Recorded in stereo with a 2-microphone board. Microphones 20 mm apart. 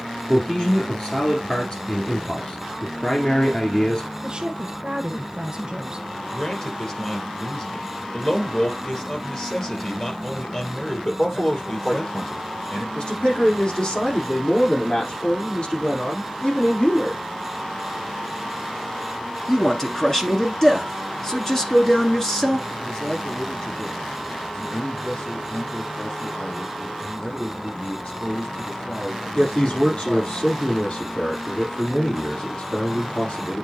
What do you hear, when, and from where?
0.3 s a man speaking: 35° left (ahead or behind), 1.9 m
4.2 s a woman speaking: 25° right (ahead or behind), 1.4 m
6.3 s a man speaking: 35° left (ahead or behind), 3 m
11.1 s a man speaking: 45° left (ahead or behind), 4.5 m
12.9 s a man speaking: 50° left (ahead or behind), 5 m
19.5 s a man speaking: 20° left (ahead or behind), 1.7 m
22.7 s a man speaking: 60° left (ahead or behind), 4.5 m
29.4 s a man speaking: 50° left (ahead or behind), 4.5 m